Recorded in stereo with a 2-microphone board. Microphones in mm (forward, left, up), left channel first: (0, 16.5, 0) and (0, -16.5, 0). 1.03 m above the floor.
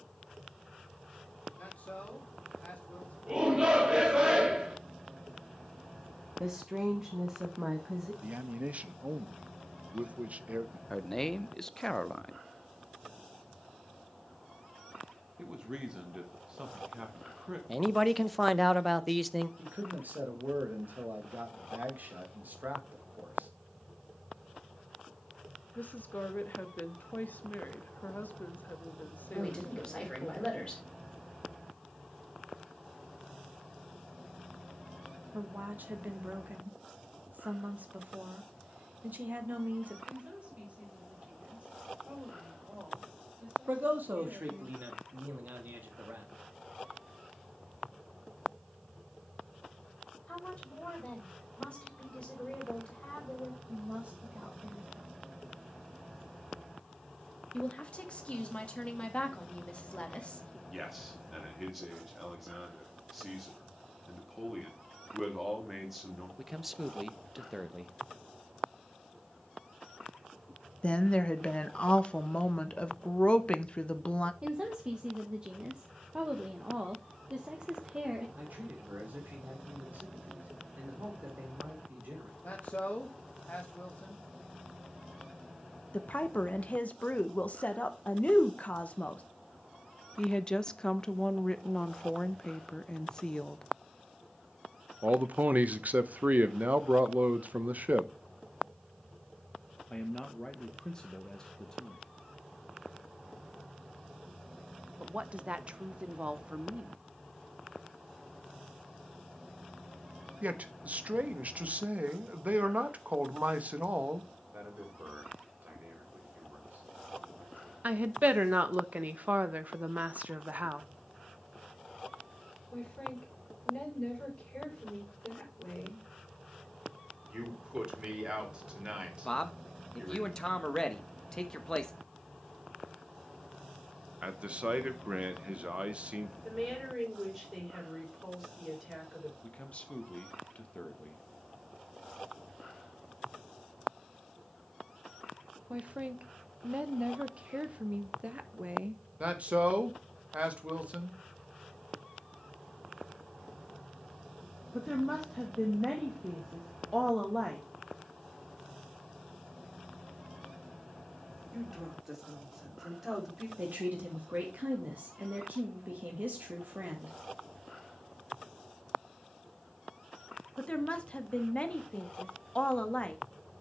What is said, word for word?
The strangeness of my position. The ammunition only with which air. Her name is Caroline. It was reasoned if something happened to Chris. Anybody can find out about these things. He couldn't have said a word until I got the bag shut and strapped it, of course. Missus Garbutt had been twice married. Her husbands having been sailors. We didn't go ciphering my letters. Her watch had been broken some months before, and she had no means of... In some species of the genus, probably all... Fregoso, shrieked Lena, kneeling on the edge of the raft. How much more, then, must it be disagreeable to have the work? You must look out for yourself. You will have to excuse my turning my back on you, Missus Levis. Yes, and at his age, Alexander, Caesar, and Napoleon, who have all made so known. We come smoothly to thirdly. Then there had been an awful moment of groping through the blind. In some species of the genus, probably in all, the sexes pair. I treated her as if she had human sympathies, in the hope that they might be generous. That so? Asked Wilson. The Piper and his brood will set up a new cosmos. He had just come to one written on foreign paper and sealed. All the ponies except three have now brought loads from the ship. I am not rightly principled as to the time. But what does that truth involve for me? Yet, strange to say, they are not called mice at all. Benedict Byrne, dynamically humorous. I had better not look any farther for the master of the house. Why, Frank, Ned never cared for me that way. You put me out tonight. Bob, if you, you and Tom are ready, take your place. At the sight of Grant, his eyes seemed... The manner in which they had repulsed the attack of the... We come smoothly to thirdly. Why, Frank, Ned never cared for me that way. That so? Asked Wilson. But there must have been many faces, all alike. You drop this nonsense and tell the people. They treated him with great kindness, and their king became his true friend. But there must have been many faces, all alike.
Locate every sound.
1.6 s a man speaking: 45° left (ahead or behind), 2.5 m
3.3 s a shout: 25° right (ahead or behind), 1.8 m
6.4 s a woman speaking: 15° right (ahead or behind), 0.8 m
8.2 s a man speaking: 45° right (ahead or behind), 0.6 m
10.9 s a man speaking: 15° left (ahead or behind), 0.5 m
15.4 s a man speaking: 25° right (ahead or behind), 1.3 m
17.7 s a man speaking: centre (ahead or behind), 0.6 m
19.6 s a man speaking: 65° right (ahead or behind), 1.3 m
25.8 s a woman speaking: 65° left (ahead or behind), 1.0 m
29.3 s a man speaking: 30° left (ahead or behind), 3.5 m
35.3 s a woman speaking: 65° right (ahead or behind), 1.3 m
40.0 s a woman speaking: 40° right (ahead or behind), 4 m
43.7 s a man speaking: 70° right (ahead or behind), 1.4 m
50.3 s a woman speaking: 25° left (ahead or behind), 4.5 m
53.7 s a woman speaking: 40° right (ahead or behind), 3.5 m
57.5 s a woman speaking: 35° left (ahead or behind), 1.7 m
60.7 s a man speaking: 5° right (ahead or behind), 2.5 m
66.4 s a man speaking: 10° right (ahead or behind), 0.6 m
70.8 s a woman speaking: 40° left (ahead or behind), 0.8 m
74.4 s a woman speaking: 25° right (ahead or behind), 1.1 m
78.4 s a man speaking: 70° right (ahead or behind), 3 m
82.4 s a man speaking: 60° left (ahead or behind), 1.4 m
85.9 s a woman speaking: 50° left (ahead or behind), 0.8 m
90.2 s a woman speaking: 25° left (ahead or behind), 0.6 m
95.0 s a man speaking: 55° right (ahead or behind), 0.6 m
99.9 s a man speaking: 20° left (ahead or behind), 0.9 m
105.0 s a woman speaking: 35° right (ahead or behind), 0.6 m
110.4 s a man speaking: 50° right (ahead or behind), 0.9 m
114.5 s a man speaking: 75° right (ahead or behind), 3.5 m
117.8 s a woman speaking: 55° right (ahead or behind), 0.7 m
122.7 s a woman speaking: 20° left (ahead or behind), 4 m
127.3 s a man speaking: 30° right (ahead or behind), 3 m
129.2 s a man speaking: 20° left (ahead or behind), 0.9 m
134.2 s a man speaking: 40° right (ahead or behind), 0.9 m
136.4 s a woman speaking: 10° right (ahead or behind), 4 m
139.4 s a man speaking: 40° left (ahead or behind), 1.3 m
145.7 s a woman speaking: 40° right (ahead or behind), 0.7 m
149.2 s a man speaking: 45° right (ahead or behind), 1.3 m
154.7 s a woman speaking: centre (ahead or behind), 1.4 m
161.5 s a woman speaking: 10° right (ahead or behind), 3 m
163.6 s a woman speaking: 65° right (ahead or behind), 1.6 m
170.6 s a woman speaking: 40° left (ahead or behind), 1.2 m